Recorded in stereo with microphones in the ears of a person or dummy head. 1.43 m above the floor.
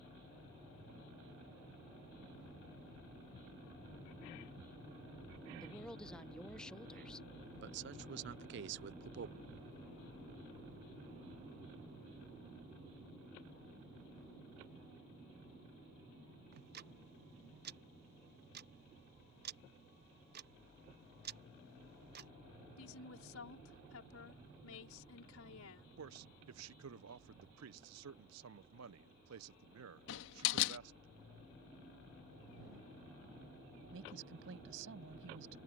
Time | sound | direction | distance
5.6 | a man speaking | 5° left (ahead or behind) | ?
7.6 | a man speaking | 45° right (ahead or behind) | ?
16.5 | ticking | 55° right (ahead or behind) | ?
22.8 | a woman speaking | 85° left | ?
26.0 | a man speaking | 75° right (ahead or behind) | ?
30.1 | a door slam | 70° left (ahead or behind) | ?
33.9 | a woman speaking | 70° right (ahead or behind) | ?